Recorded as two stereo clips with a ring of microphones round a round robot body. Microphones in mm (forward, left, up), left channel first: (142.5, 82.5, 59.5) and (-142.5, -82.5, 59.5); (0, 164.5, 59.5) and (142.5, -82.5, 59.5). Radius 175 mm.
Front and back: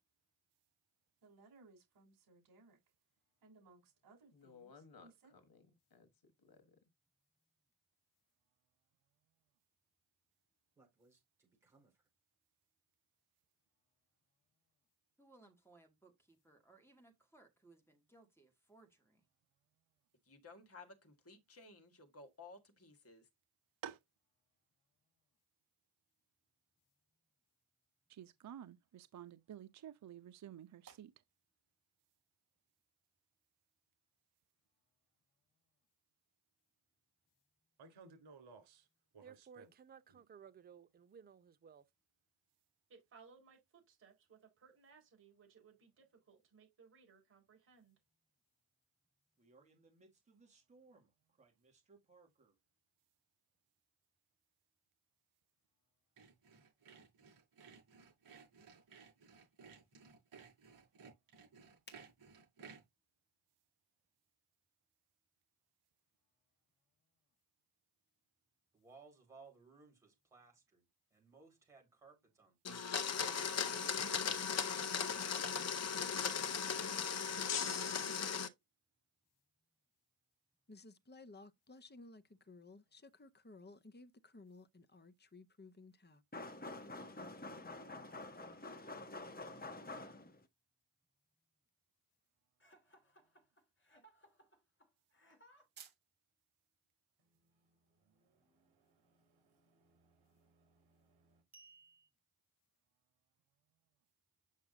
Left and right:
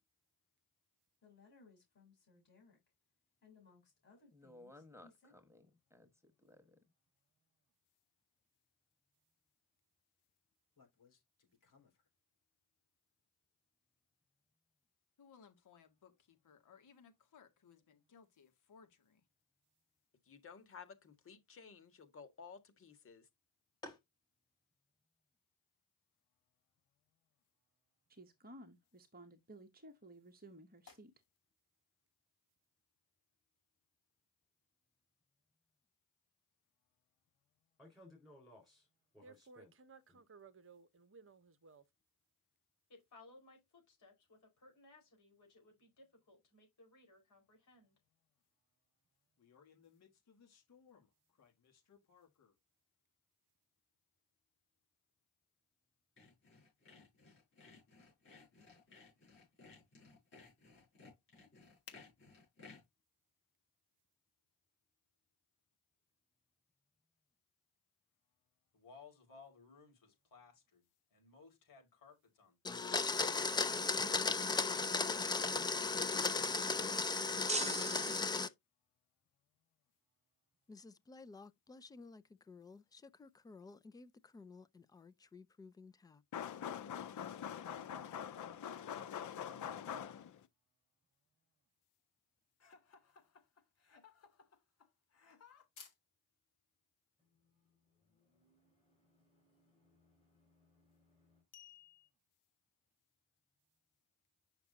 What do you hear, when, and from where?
1.2 s a woman speaking: straight behind, 6.5 m
4.3 s a woman speaking: 20° left, 1.3 m
10.8 s a man speaking: 130° left, 4 m
15.2 s a woman speaking: 115° left, 1.9 m
20.1 s a woman speaking: 80° left, 1.7 m
23.8 s tapping: 165° right, 1.2 m
28.1 s a woman speaking: 115° right, 0.7 m
30.9 s tearing paper: 165° left, 8 m
37.8 s a man speaking: 150° right, 4 m
39.2 s a man speaking: 95° right, 0.8 m
42.9 s a woman speaking: 155° left, 4.5 m
49.4 s a man speaking: 140° left, 2 m
56.2 s sawing: 175° left, 6.5 m
61.9 s a finger snap: 90° left, 1.6 m
68.7 s a man speaking: 130° left, 4.5 m
72.7 s a blender: 50° left, 0.8 m
77.5 s a chime: 5° left, 1.2 m
80.7 s a woman speaking: 55° left, 0.6 m
86.3 s knocking: 95° left, 0.8 m
92.6 s laughter: 85° left, 3 m
95.8 s a camera shutter: 150° left, 5 m
97.2 s a microwave: 165° right, 5.5 m
101.5 s a clink: 125° left, 1.1 m